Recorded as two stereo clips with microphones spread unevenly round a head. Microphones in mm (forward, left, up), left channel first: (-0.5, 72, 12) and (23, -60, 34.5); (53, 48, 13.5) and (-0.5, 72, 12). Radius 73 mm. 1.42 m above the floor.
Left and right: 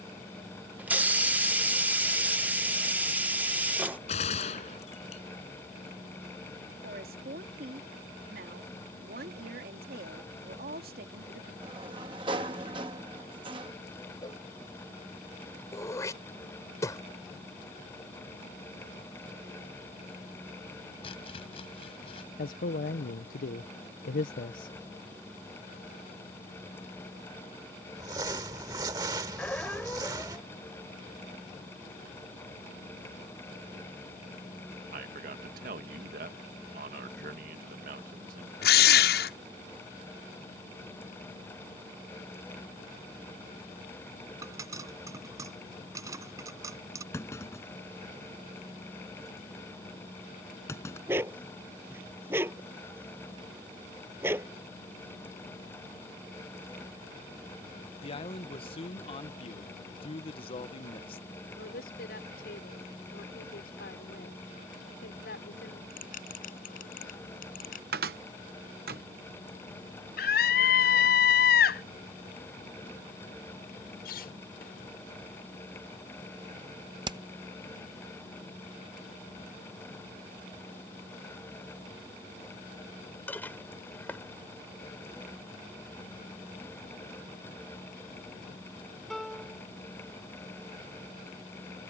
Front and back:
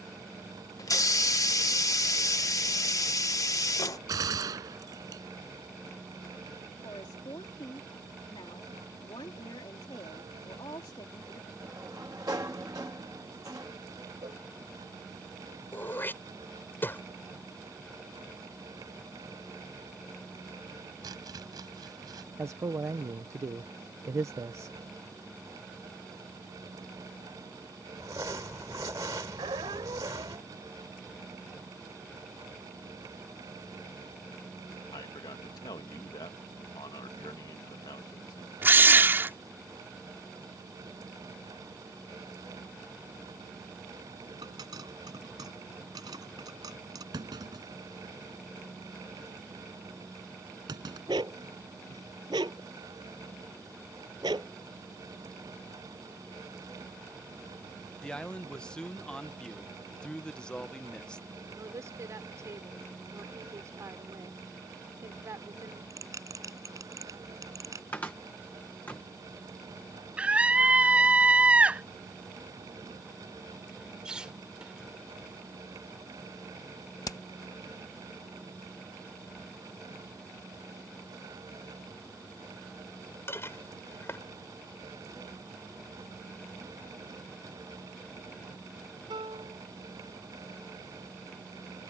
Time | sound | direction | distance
0.8 | a hiss | straight ahead | ?
4.1 | a gunshot | 150° left | ?
6.8 | a woman speaking | 65° right | ?
11.6 | a sliding door | 135° right | ?
14.2 | a cowbell | 165° left | ?
15.7 | throat clearing | 30° left | ?
21.0 | chopping | 155° left | ?
22.4 | a man speaking | 120° left | ?
28.0 | crumpling | 140° right | ?
29.4 | a squeak | 175° right | ?
34.9 | a man speaking | 55° right | ?
38.6 | a drill | 105° left | ?
44.4 | a pop | 150° right | ?
47.1 | a clunk | 175° left | ?
51.1 | a dog barking | 155° right | ?
58.0 | a man speaking | 50° left | ?
61.5 | a woman speaking | 120° left | ?
65.9 | a bell | 130° left | ?
67.9 | a cupboard door | 100° right | ?
70.2 | a scream | 85° left | ?
74.0 | a squeak | 80° left | ?
77.0 | hammering | 30° right | ?
83.3 | dishes clattering | 20° left | ?
89.1 | a piano | 170° right | ?